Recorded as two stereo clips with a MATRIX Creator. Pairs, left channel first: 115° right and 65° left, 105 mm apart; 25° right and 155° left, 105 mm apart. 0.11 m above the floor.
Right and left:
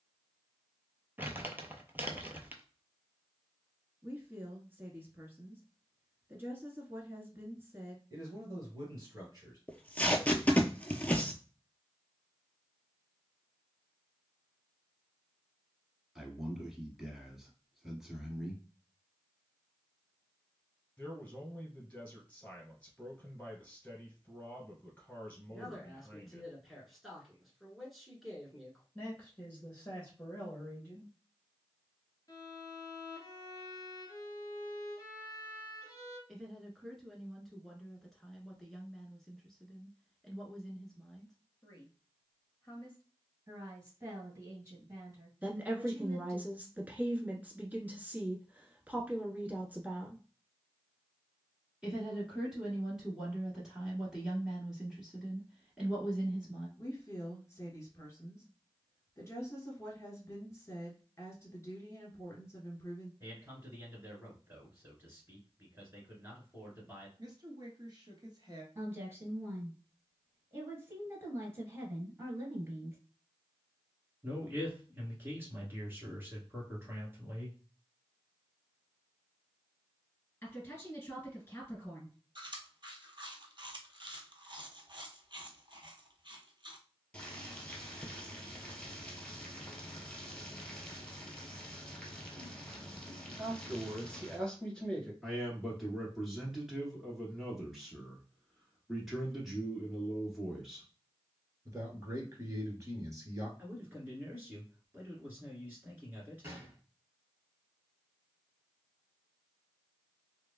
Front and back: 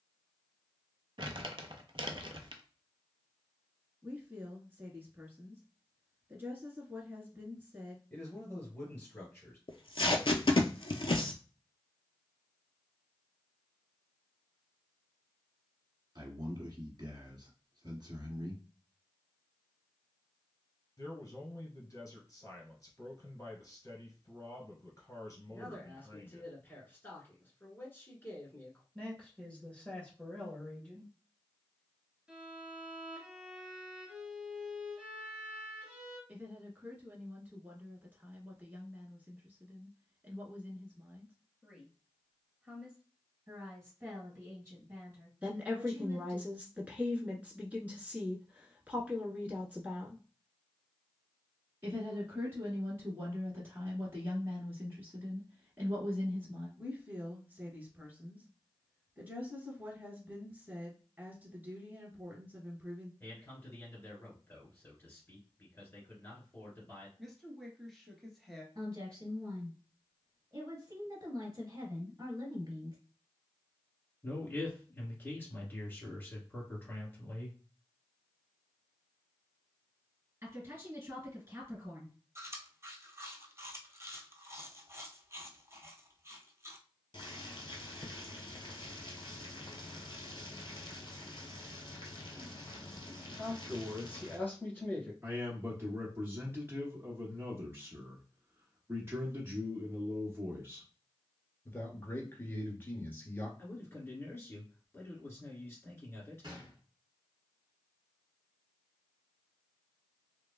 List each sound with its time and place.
1.2 s crumpling: 135° left, 0.5 m
4.0 s a woman speaking: 110° left, 1.1 m
8.1 s a man speaking: 35° left, 1.8 m
9.7 s tape being pulled: 40° right, 0.5 m
16.1 s a man speaking: 150° left, 1.4 m
21.0 s a man speaking: 45° right, 1.4 m
25.5 s a man speaking: 20° right, 1.1 m
28.9 s a man speaking: 80° right, 1.1 m
32.3 s a violin: 135° right, 1.2 m
36.3 s a woman speaking: 170° left, 1.1 m
41.6 s a woman speaking: 140° right, 1.2 m
43.5 s a woman speaking: 115° left, 1.9 m
45.4 s a woman speaking: 110° left, 1.1 m
51.8 s a woman speaking: 135° left, 1.3 m
56.8 s a woman speaking: 145° right, 1.4 m
63.2 s a man speaking: 25° left, 2.0 m
67.2 s a woman speaking: 70° left, 1.5 m
68.8 s a woman speaking: 125° left, 1.6 m
74.2 s a man speaking: 25° left, 1.7 m
80.4 s a woman speaking: 155° right, 1.9 m
82.3 s chewing: 95° left, 0.7 m
87.1 s boiling: 40° right, 1.0 m
93.4 s a man speaking: 50° right, 1.5 m
95.2 s a man speaking: 150° left, 1.2 m
101.7 s a man speaking: 35° left, 1.3 m
103.6 s a man speaking: 20° left, 1.6 m
106.4 s a gunshot: 130° left, 1.4 m